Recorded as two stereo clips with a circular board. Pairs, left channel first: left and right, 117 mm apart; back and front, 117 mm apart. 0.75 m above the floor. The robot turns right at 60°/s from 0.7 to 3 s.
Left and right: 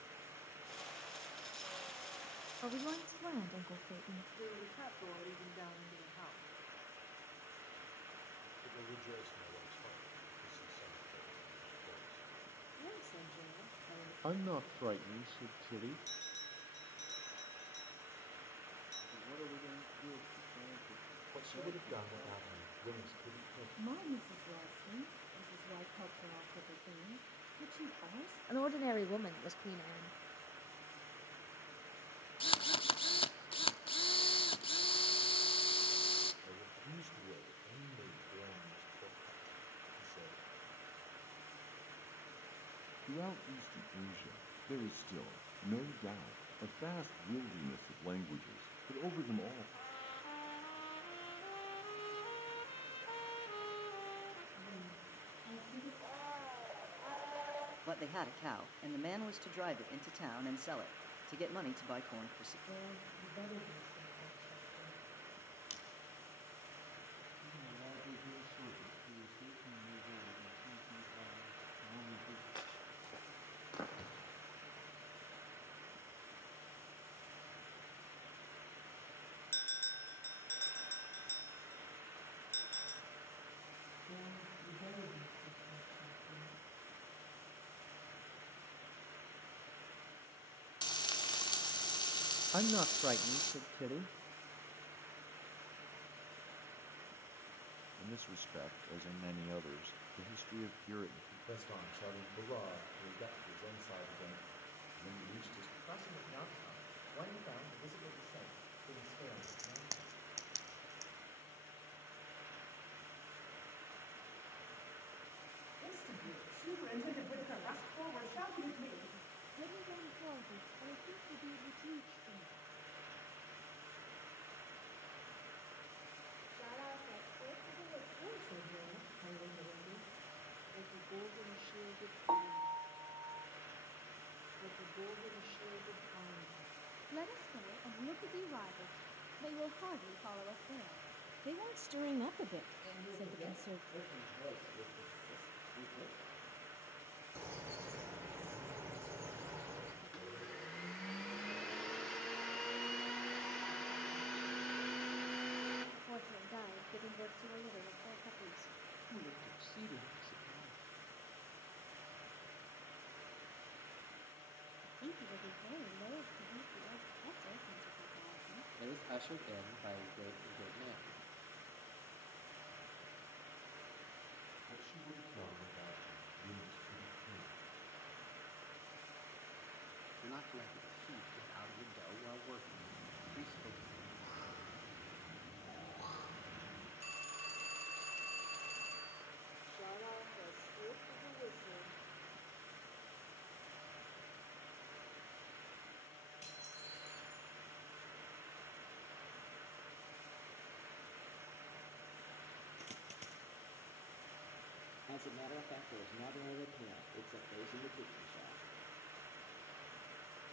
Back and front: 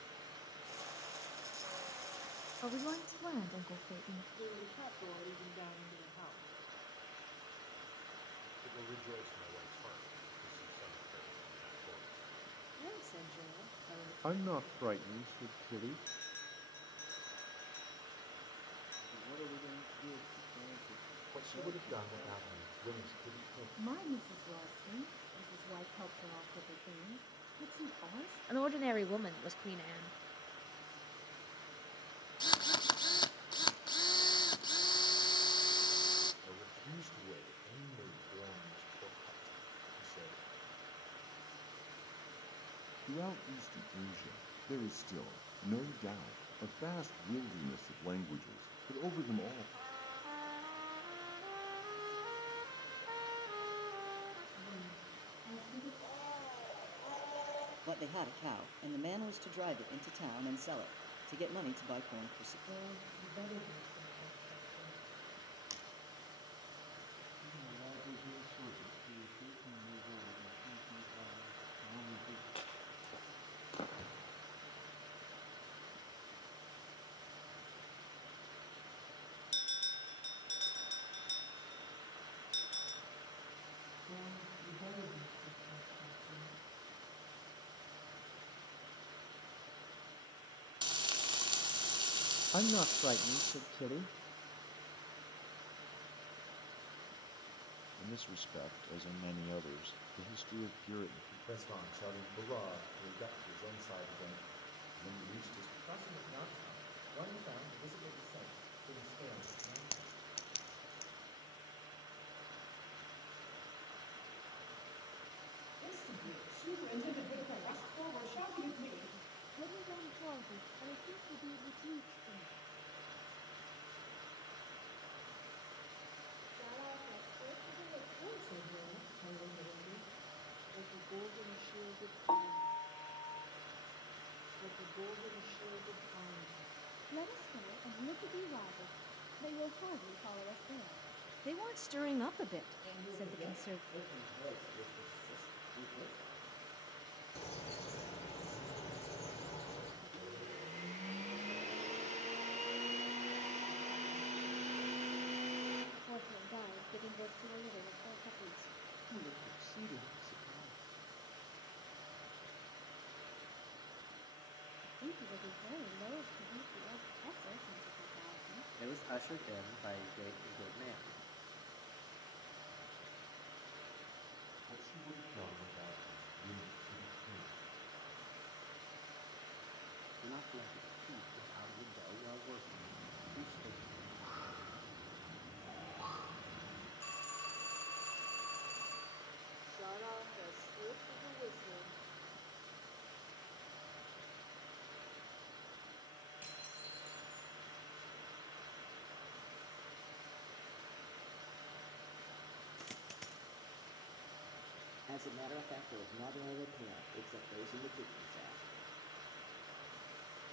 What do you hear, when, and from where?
2.6 s a woman speaking: 160° right, 1.0 m; by 4.3 s 135° right, 1.0 m
4.4 s a woman speaking: 150° left, 2 m
8.6 s a man speaking: 75° left, 2 m
12.8 s a woman speaking: 90° left, 2 m
14.2 s a man speaking: 60° right, 1.0 m
16.1 s a bell: 110° left, 4 m
19.1 s a man speaking: 170° right, 1.3 m
21.3 s a man speaking: 50° right, 3 m
23.8 s a woman speaking: 70° right, 1.5 m
28.5 s a woman speaking: 95° left, 0.6 m
32.4 s a drill: 130° left, 0.7 m
36.4 s a man speaking: 90° right, 2.5 m
43.1 s a man speaking: 145° left, 1.0 m
49.7 s a trumpet: 50° left, 2.0 m
54.5 s a woman speaking: 105° left, 9.5 m
56.0 s a blender: 165° right, 1.1 m
57.9 s a man speaking: 10° right, 1.1 m
62.7 s a woman speaking: 40° left, 4 m
65.7 s scissors: 65° left, 3 m
67.4 s a man speaking: 45° right, 4 m
72.5 s chopping: 140° left, 7 m
74.0 s a gunshot: 40° left, 5.5 m
79.5 s a bell: 160° left, 0.9 m
84.1 s a woman speaking: 80° left, 5.5 m
90.8 s frying: 45° left, 2 m
92.5 s a man speaking: 160° right, 0.9 m
98.0 s a man speaking: 160° right, 0.7 m
101.3 s a man speaking: 125° left, 3.5 m
105.9 s a man speaking: 30° left, 4.5 m
109.4 s a crack: 150° right, 2.0 m
115.8 s a woman speaking: 160° left, 6.5 m
119.6 s a woman speaking: 110° right, 1.4 m
126.5 s a woman speaking: 5° left, 3 m
128.2 s a woman speaking: 155° right, 3.5 m
130.7 s a woman speaking: 45° right, 1.8 m
132.3 s a piano: 140° right, 0.6 m
134.6 s a woman speaking: 50° right, 3 m
137.1 s a woman speaking: 175° right, 1.1 m
141.4 s a woman speaking: 95° right, 0.8 m
142.8 s a man speaking: 135° left, 9.5 m
147.3 s a bird: 160° right, 3 m
150.0 s a blender: 5° left, 4.5 m
155.9 s a woman speaking: 150° left, 1.7 m
159.1 s a woman speaking: 125° left, 1.9 m
164.8 s a woman speaking: 70° left, 1.7 m
168.8 s a man speaking: 120° right, 1.7 m
174.7 s a man speaking: 60° left, 4.5 m
180.2 s a man speaking: 5° left, 1.7 m
182.7 s laughter: 75° left, 7 m
187.0 s a phone ringing: 110° right, 2.5 m
189.7 s a woman speaking: 60° left, 2 m
196.4 s dishes clattering: 75° left, 6.5 m
202.8 s a dropped coin: 95° right, 2 m
205.1 s a man speaking: 60° left, 1.6 m